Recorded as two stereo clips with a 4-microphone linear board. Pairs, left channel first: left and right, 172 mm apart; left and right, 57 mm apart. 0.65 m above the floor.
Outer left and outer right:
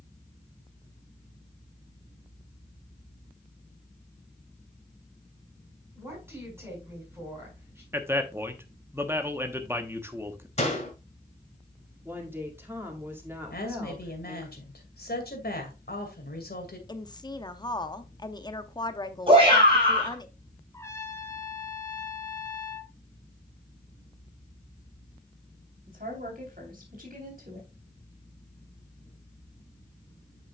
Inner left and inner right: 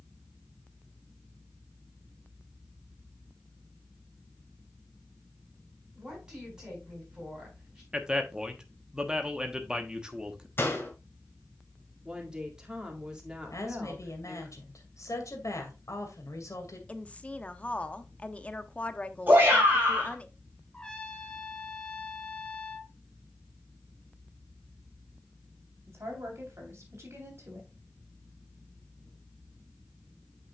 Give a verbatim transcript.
What do you take me for? At that point, the battle ended by mutual. One day Tom was not As well. may be imagined, such a bath often resulted in Cena Hall and the inner quadrangle. Un- it's hard work at first, but you get into it.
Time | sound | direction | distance
6.0 | a woman speaking | 15° right (ahead or behind) | 5.5 m
7.9 | a man speaking | 15° right (ahead or behind) | 1.0 m
10.6 | a door slam | 40° left (ahead or behind) | 2 m
12.1 | a woman speaking | 15° right (ahead or behind) | 1.8 m
13.5 | a woman speaking | 70° left (ahead or behind) | 2.5 m
16.9 | a woman speaking | 25° left (ahead or behind) | 0.7 m
19.3 | a shout | 35° right (ahead or behind) | 4.5 m
20.7 | a trumpet | 15° left (ahead or behind) | 1.1 m
25.9 | a woman speaking | 55° right (ahead or behind) | 3.5 m